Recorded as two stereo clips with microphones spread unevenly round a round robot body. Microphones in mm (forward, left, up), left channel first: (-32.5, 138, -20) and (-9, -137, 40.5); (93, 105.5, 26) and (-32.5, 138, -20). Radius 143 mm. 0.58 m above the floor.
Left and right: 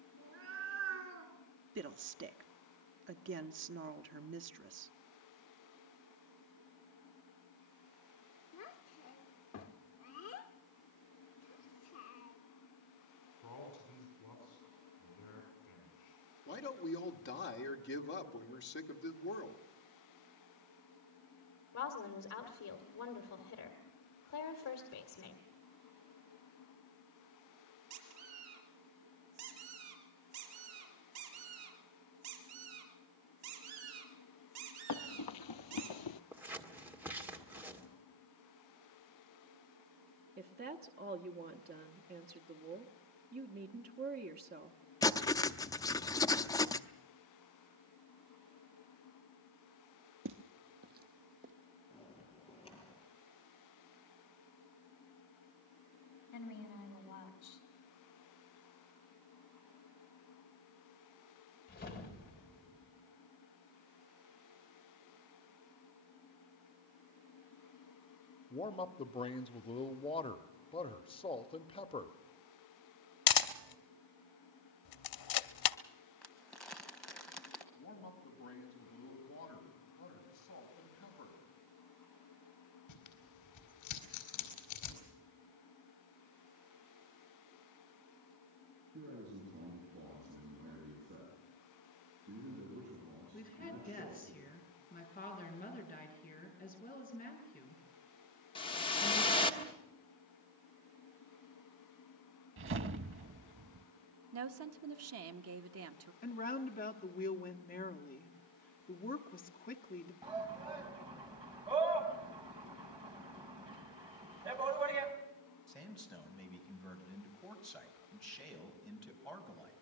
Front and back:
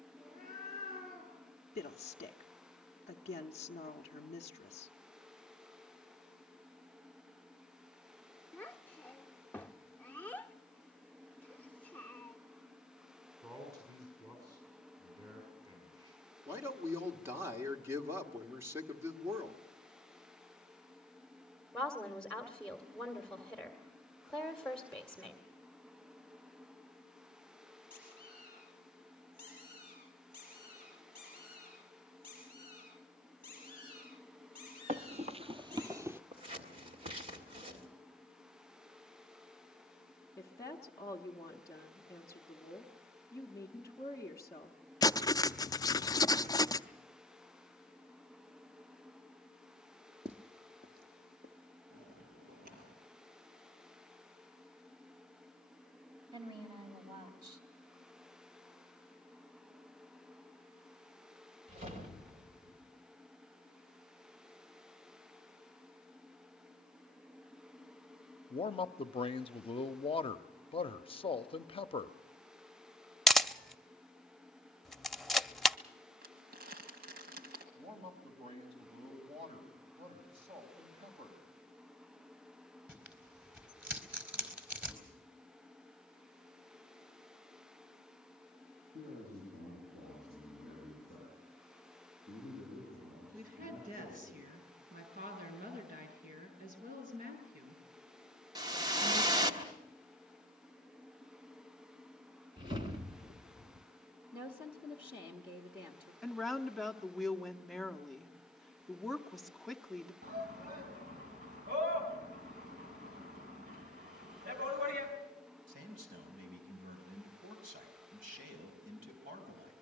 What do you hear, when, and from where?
0.2 s a cat meowing: 130° right, 4 m; by 1.3 s 120° right, 3.5 m
1.8 s a woman speaking: 55° right, 0.6 m
8.5 s a child speaking: 75° left, 1.1 m
13.4 s a man speaking: 105° left, 5 m
16.5 s a man speaking: 120° left, 1.9 m
21.7 s a woman speaking: 85° left, 2.0 m
27.9 s a squeak: 120° right, 4.5 m
34.9 s running footsteps: 125° left, 1.3 m; by 36.2 s 80° left, 1.1 m
36.3 s scissors: 175° right, 1.9 m
40.4 s a woman speaking: 105° right, 1.0 m
45.0 s writing: 65° left, 0.6 m
50.2 s footsteps: 120° right, 1.2 m; by 51.5 s 145° right, 1.9 m
51.9 s a bell: 170° left, 6.5 m
56.3 s a woman speaking: 110° left, 3 m
61.7 s a whoosh: 145° left, 3 m
68.5 s a man speaking: 45° left, 1.0 m
73.3 s a camera shutter: 70° left, 0.7 m
76.2 s crumpling: straight behind, 1.6 m
77.8 s a man speaking: 130° left, 4.5 m
82.9 s tearing paper: 90° left, 4 m
88.9 s a man speaking: 145° right, 8 m
93.3 s a woman speaking: 160° left, 6 m
98.5 s a whoosh: 150° left, 1.1 m
102.6 s a whoosh: 115° right, 0.7 m
104.3 s a woman speaking: 125° right, 1.1 m
106.2 s a woman speaking: 100° left, 1.2 m
110.2 s a shout: 165° right, 4.5 m
115.7 s a man speaking: straight behind, 4 m